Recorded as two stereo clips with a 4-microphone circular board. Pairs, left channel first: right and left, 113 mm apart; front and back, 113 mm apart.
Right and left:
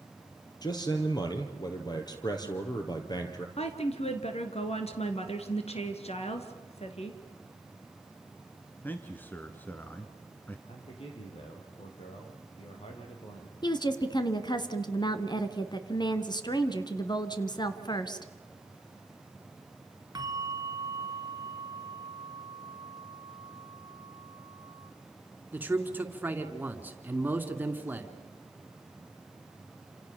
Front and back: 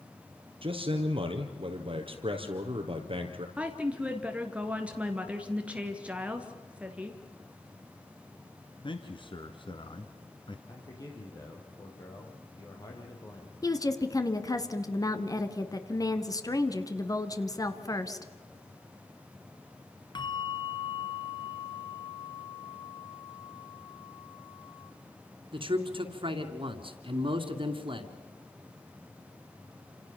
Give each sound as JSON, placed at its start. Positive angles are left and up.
{"t": 0.6, "sound": "a man speaking", "azimuth_deg": -145, "distance_m": 4.0}
{"t": 3.6, "sound": "a woman speaking", "azimuth_deg": -100, "distance_m": 3.0}
{"t": 8.8, "sound": "a man speaking", "azimuth_deg": -20, "distance_m": 1.6}
{"t": 10.7, "sound": "a man speaking", "azimuth_deg": -55, "distance_m": 6.5}
{"t": 13.6, "sound": "a woman speaking", "azimuth_deg": -50, "distance_m": 1.9}
{"t": 20.1, "sound": "a bell", "azimuth_deg": 40, "distance_m": 1.6}
{"t": 25.5, "sound": "a man speaking", "azimuth_deg": 160, "distance_m": 2.5}